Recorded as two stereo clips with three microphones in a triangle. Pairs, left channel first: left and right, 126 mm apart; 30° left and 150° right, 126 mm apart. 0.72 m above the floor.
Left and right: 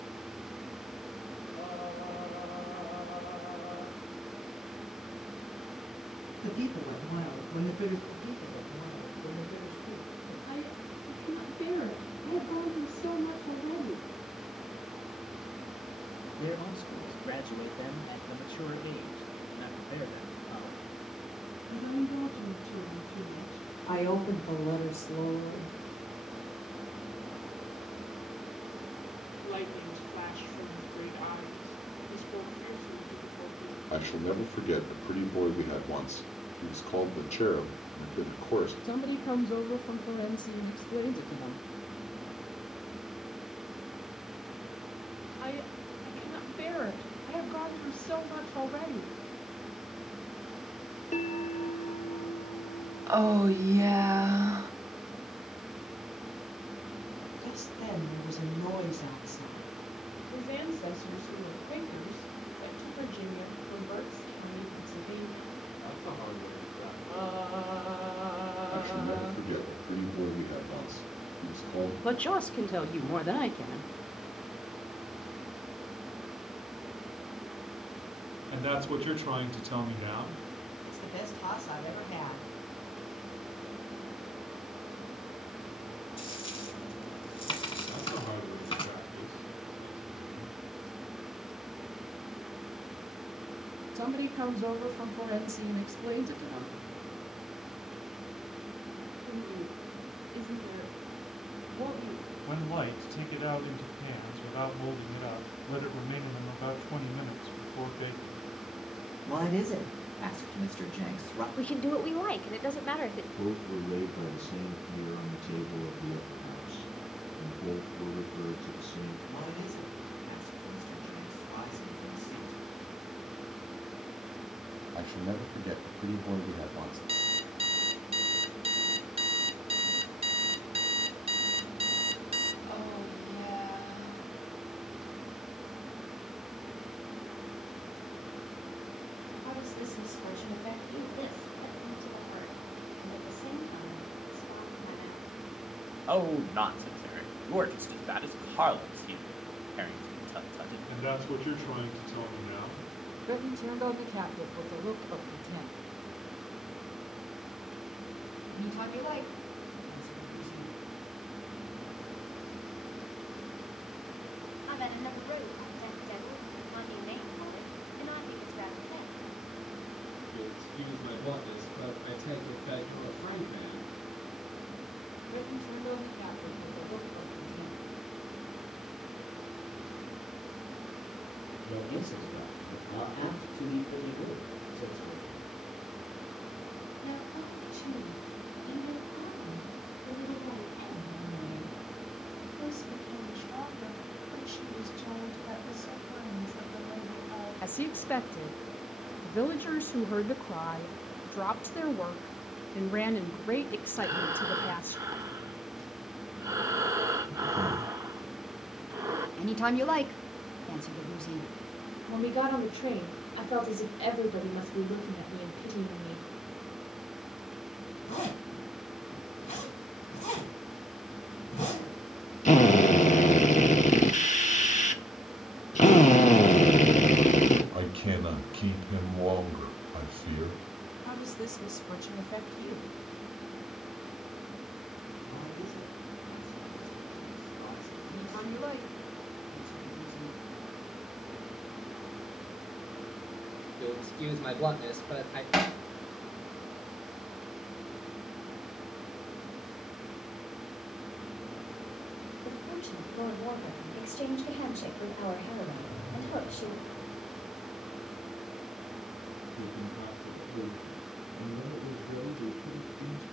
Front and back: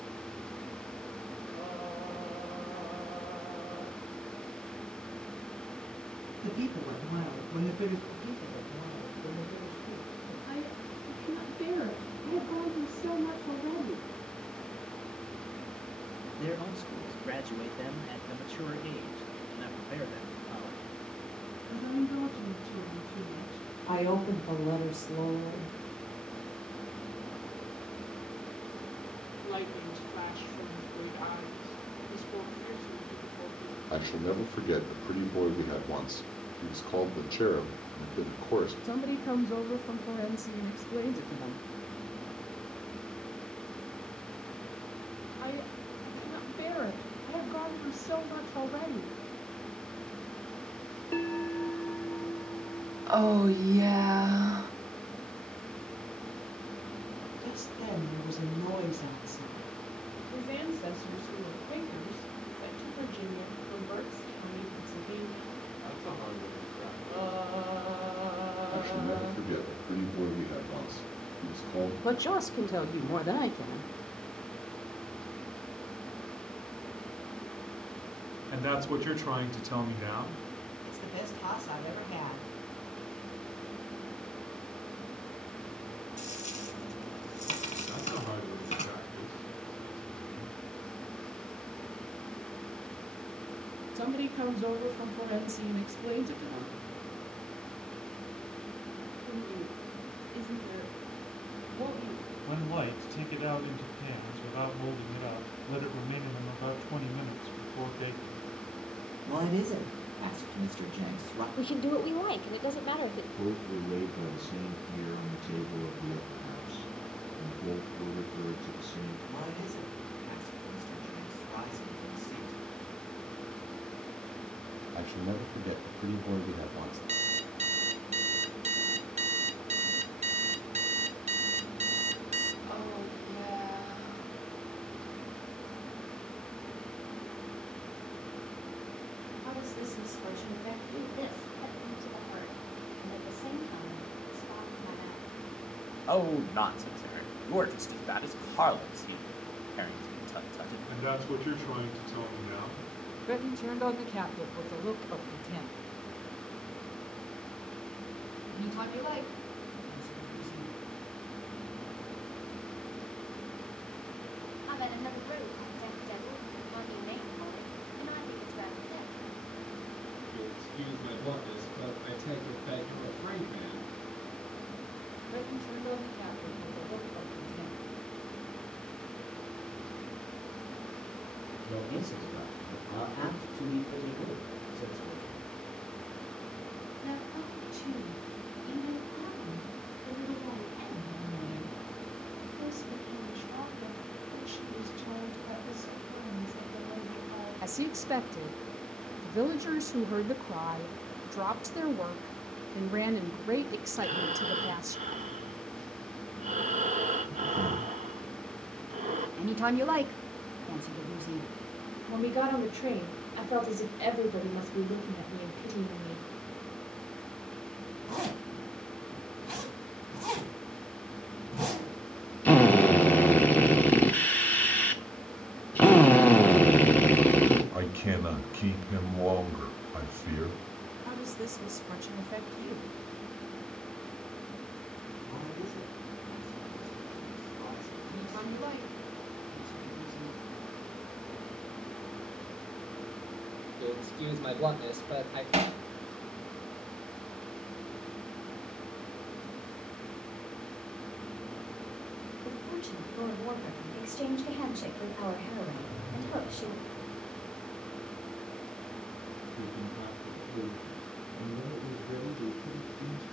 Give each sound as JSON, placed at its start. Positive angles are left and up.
{"t": 1.5, "sound": "singing", "azimuth_deg": 90, "distance_m": 7.0}
{"t": 6.4, "sound": "a woman speaking", "azimuth_deg": 70, "distance_m": 5.5}
{"t": 8.1, "sound": "a woman speaking", "azimuth_deg": 80, "distance_m": 3.0}
{"t": 10.4, "sound": "a woman speaking", "azimuth_deg": 70, "distance_m": 5.5}
{"t": 16.4, "sound": "a man speaking", "azimuth_deg": 115, "distance_m": 1.0}
{"t": 21.7, "sound": "a woman speaking", "azimuth_deg": 70, "distance_m": 4.5}
{"t": 23.9, "sound": "a woman speaking", "azimuth_deg": 70, "distance_m": 1.6}
{"t": 29.4, "sound": "a woman speaking", "azimuth_deg": 80, "distance_m": 1.8}
{"t": 33.9, "sound": "a man speaking", "azimuth_deg": 80, "distance_m": 1.5}
{"t": 38.8, "sound": "a woman speaking", "azimuth_deg": 75, "distance_m": 0.5}
{"t": 45.4, "sound": "a woman speaking", "azimuth_deg": 20, "distance_m": 1.1}
{"t": 51.1, "sound": "a bell", "azimuth_deg": 105, "distance_m": 0.6}
{"t": 53.1, "sound": "a woman speaking", "azimuth_deg": -130, "distance_m": 0.9}
{"t": 57.4, "sound": "a woman speaking", "azimuth_deg": 70, "distance_m": 3.0}
{"t": 60.3, "sound": "a woman speaking", "azimuth_deg": 75, "distance_m": 3.0}
{"t": 65.8, "sound": "a man speaking", "azimuth_deg": 115, "distance_m": 1.6}
{"t": 67.1, "sound": "singing", "azimuth_deg": -175, "distance_m": 1.7}
{"t": 68.7, "sound": "a man speaking", "azimuth_deg": 80, "distance_m": 6.5}
{"t": 72.0, "sound": "a woman speaking", "azimuth_deg": 20, "distance_m": 0.8}
{"t": 78.5, "sound": "a man speaking", "azimuth_deg": -95, "distance_m": 1.3}
{"t": 80.8, "sound": "a man speaking", "azimuth_deg": 65, "distance_m": 2.5}
{"t": 86.2, "sound": "a dropped coin", "azimuth_deg": 50, "distance_m": 1.6}
{"t": 87.8, "sound": "a man speaking", "azimuth_deg": 95, "distance_m": 6.0}
{"t": 94.0, "sound": "a woman speaking", "azimuth_deg": -150, "distance_m": 1.5}
{"t": 99.3, "sound": "a woman speaking", "azimuth_deg": -130, "distance_m": 1.2}
{"t": 102.5, "sound": "a man speaking", "azimuth_deg": 55, "distance_m": 1.6}
{"t": 109.3, "sound": "a man speaking", "azimuth_deg": 175, "distance_m": 1.1}
{"t": 111.6, "sound": "a woman speaking", "azimuth_deg": 15, "distance_m": 0.6}
{"t": 113.4, "sound": "a man speaking", "azimuth_deg": 75, "distance_m": 4.0}
{"t": 119.3, "sound": "a man speaking", "azimuth_deg": 95, "distance_m": 4.5}
{"t": 124.9, "sound": "a man speaking", "azimuth_deg": -150, "distance_m": 1.3}
{"t": 127.1, "sound": "an alarm clock", "azimuth_deg": -130, "distance_m": 0.5}
{"t": 132.6, "sound": "a woman speaking", "azimuth_deg": 90, "distance_m": 4.5}
{"t": 139.4, "sound": "a woman speaking", "azimuth_deg": 100, "distance_m": 3.0}
{"t": 141.2, "sound": "a woman speaking", "azimuth_deg": 80, "distance_m": 6.0}
{"t": 146.1, "sound": "a man speaking", "azimuth_deg": -25, "distance_m": 0.8}
{"t": 150.9, "sound": "a man speaking", "azimuth_deg": 75, "distance_m": 7.0}
{"t": 153.3, "sound": "a man speaking", "azimuth_deg": -50, "distance_m": 0.8}
{"t": 158.5, "sound": "a woman speaking", "azimuth_deg": 75, "distance_m": 6.0}
{"t": 164.7, "sound": "a woman speaking", "azimuth_deg": 85, "distance_m": 1.7}
{"t": 170.3, "sound": "a man speaking", "azimuth_deg": 70, "distance_m": 6.0}
{"t": 175.3, "sound": "a man speaking", "azimuth_deg": 85, "distance_m": 4.5}
{"t": 181.7, "sound": "a man speaking", "azimuth_deg": 90, "distance_m": 7.0}
{"t": 187.0, "sound": "a woman speaking", "azimuth_deg": 90, "distance_m": 7.5}
{"t": 192.6, "sound": "a woman speaking", "azimuth_deg": -175, "distance_m": 1.9}
{"t": 197.6, "sound": "a woman speaking", "azimuth_deg": 160, "distance_m": 0.7}
{"t": 204.0, "sound": "breathing", "azimuth_deg": -160, "distance_m": 0.5}
{"t": 209.4, "sound": "a woman speaking", "azimuth_deg": 160, "distance_m": 0.6}
{"t": 212.1, "sound": "a woman speaking", "azimuth_deg": 60, "distance_m": 3.0}
{"t": 218.1, "sound": "a zipper", "azimuth_deg": 115, "distance_m": 3.5}
{"t": 222.4, "sound": "a drill", "azimuth_deg": 105, "distance_m": 0.9}
{"t": 227.7, "sound": "a man speaking", "azimuth_deg": -85, "distance_m": 1.2}
{"t": 231.1, "sound": "a woman speaking", "azimuth_deg": 145, "distance_m": 1.1}
{"t": 235.2, "sound": "a man speaking", "azimuth_deg": 95, "distance_m": 5.0}
{"t": 238.1, "sound": "a woman speaking", "azimuth_deg": 160, "distance_m": 1.9}
{"t": 243.8, "sound": "a man speaking", "azimuth_deg": 170, "distance_m": 1.7}
{"t": 245.5, "sound": "hammering", "azimuth_deg": 180, "distance_m": 1.1}
{"t": 252.4, "sound": "a woman speaking", "azimuth_deg": 115, "distance_m": 3.0}
{"t": 255.8, "sound": "a squeak", "azimuth_deg": 90, "distance_m": 4.5}
{"t": 259.6, "sound": "a man speaking", "azimuth_deg": 75, "distance_m": 6.0}